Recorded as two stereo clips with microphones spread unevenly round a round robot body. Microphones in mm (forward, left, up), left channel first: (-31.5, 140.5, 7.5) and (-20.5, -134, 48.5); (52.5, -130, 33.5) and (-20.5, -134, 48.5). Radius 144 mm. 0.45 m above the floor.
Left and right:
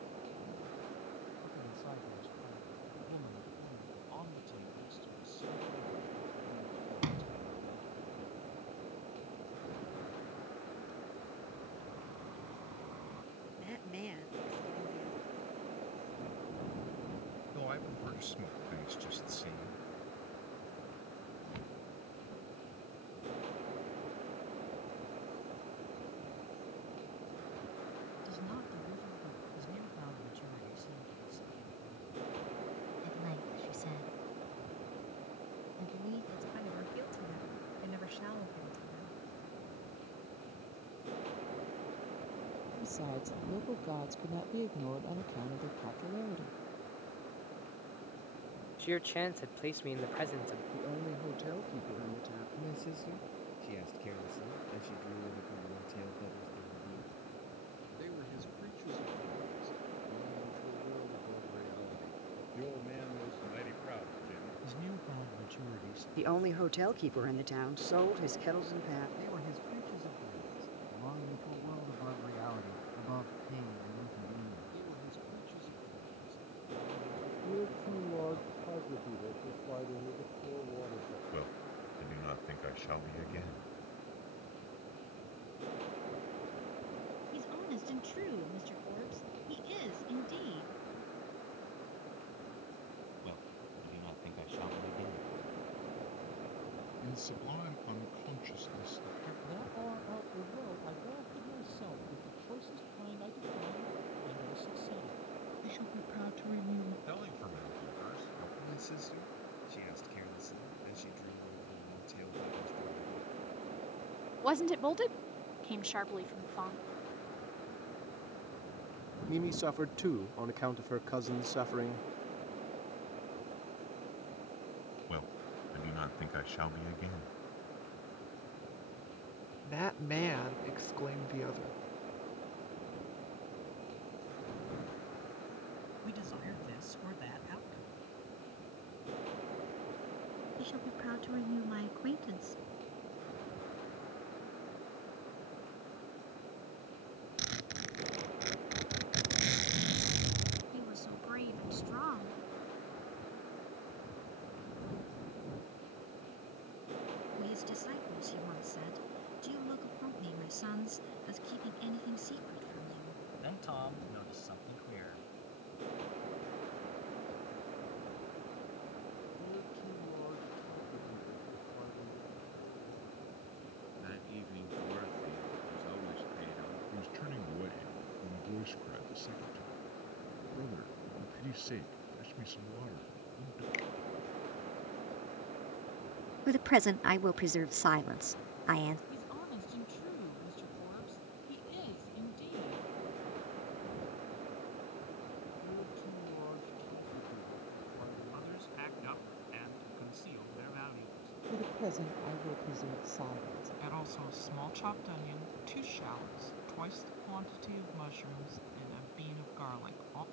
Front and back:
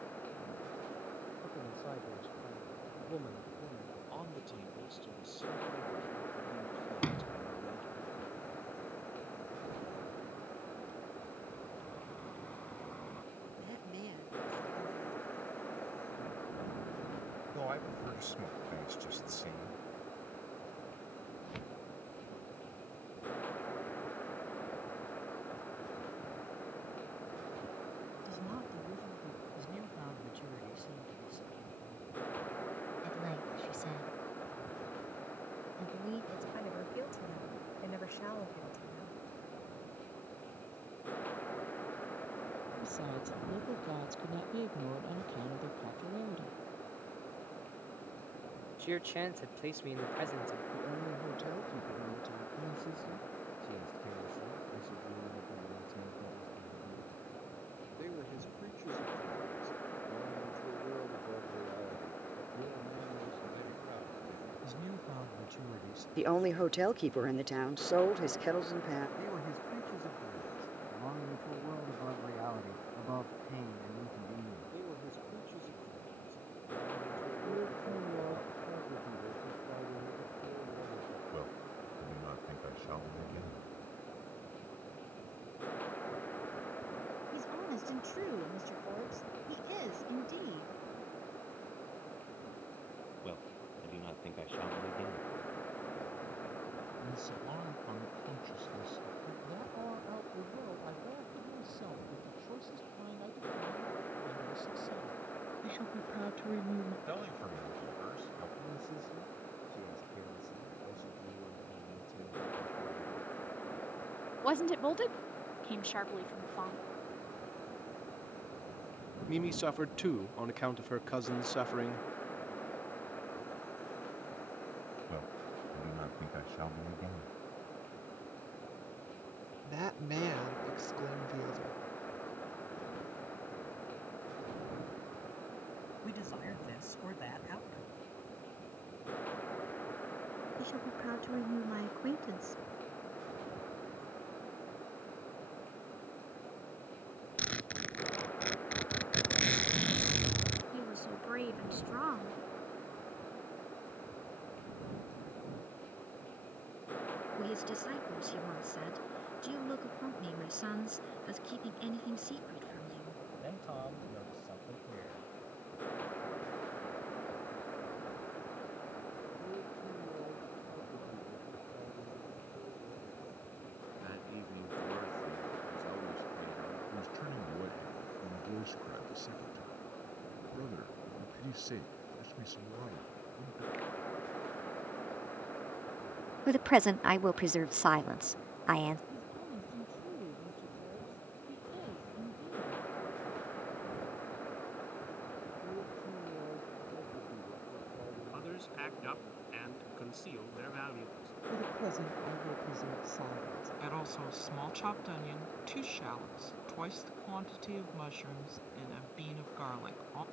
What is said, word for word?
Looking inside those crates, a woman and a woman on the table stood circling the floor in their feet on a red carpet. That man looks like a weirdo. Though I prefer to smoke things just the same. Does not the river whose now found maturity seem to be sucking blood? At night, she said. I believe it's kind of appealed to them. It never shall appeal to them. Besides, local gods could not be ignored on account of their popularity. Sheer chance had placed me in the presence of the only hotel keeper in the town. Can I assist you? She asked carelessly, as she drew one of her long-tailed feathers through her beak. They were his creatures of dreams, belonging to a world above reality. But the old man was mighty proud of Jim. His newfound maturity. The only hotel keeper in the town sold his kettles and pans. They were his creatures of dreams, belonging to a world above reality, above pain and inconvenience. They were his creatures of dreams, belonging to a world above reality. Two large quadrupedal subside in his explore waterfront. Well, I do not think I shall be again. He's honest and true, Mister Forbes. He is, indeed. Well, I do not think I shall be again. In the sublime unconsciousness of hypnosis. That R outward row I drafted myself with the choicest kind I could find, and I succeeded. I shall be proud to renew my... Selling fermented liquors. How can I assist you? She asked carelessly, as she drew one of her long-tailed feathers through her beak. Wasn't it bolted? Came sharply from Fong. Mimi suffered too, on account of her cousin's suffering. Well, I do not think I shall be again. That man, exclaimed the other. We desire this or that outcome. I shall be proud to renew my acquaintance. He was so brave and strong. To his disciples, he once said, do you look upon me, my sons, as keeping anything secret from you? Then Tom noticed something queer. There are two large quadrupedal subside in his explore waterfront. That evening, Dorothy was always creative. He was turning away when a voice cried the second time, Brother, for pity's sake, fetch me some water. Don't die. For the present, I will preserve silence. I answered. He's honest and true, Mister Forbes. He is, indeed. There are two large quadrupedal subside in... Others packed up and concealed their valuables. For the present, I will preserve silence. Add also a small chopped onion, two shallots, twice the quantity of mushrooms, and a bean of garlic. All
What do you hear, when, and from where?
1.4 s a man speaking: 65° right
4.1 s a man speaking: 90° right
7.0 s a sliding door: 70° right
13.6 s a woman speaking: 175° right
17.5 s a man speaking: 130° right
21.4 s tearing paper: 85° right
28.2 s a woman speaking: 120° right
29.6 s a man speaking: 105° right
33.0 s a woman speaking: 100° right
36.5 s a woman speaking: 40° right
42.8 s a woman speaking: 165° right
48.8 s a man speaking: 140° left
50.7 s a woman speaking: 165° right
52.6 s a man speaking: 155° left
58.0 s a man speaking: 130° right
62.5 s a man speaking: straight behind
64.6 s a man speaking: 150° right
66.2 s a woman speaking: 80° right
69.2 s a man speaking: 120° right
74.7 s a man speaking: 120° right
77.4 s a man speaking: 175° left
81.3 s a man speaking: 140° left
87.3 s a woman speaking: 135° right
93.2 s a man speaking: 65° right
97.0 s a man speaking: 150° left
99.4 s a man speaking: 155° right
105.6 s a woman speaking: 110° right
107.1 s a man speaking: 110° right
108.6 s a man speaking: 110° left
114.4 s a woman speaking: 10° left
119.3 s a man speaking: 10° right
125.1 s a man speaking: 125° left
129.6 s a woman speaking: 165° left
136.0 s a man speaking: 50° right
140.6 s a woman speaking: 130° right
147.4 s a zipper: 70° right
150.7 s a woman speaking: 110° right
157.4 s a woman speaking: 105° right
163.4 s a man speaking: 95° left
169.4 s a man speaking: 130° left
174.0 s a man speaking: 135° right
176.9 s a man speaking: 145° right
183.7 s a finger snap: 100° left
186.5 s a woman speaking: 90° right
189.1 s a woman speaking: 120° left
195.6 s a man speaking: 120° left
198.3 s a man speaking: 85° right
201.5 s a woman speaking: 165° right
203.8 s a woman speaking: 95° right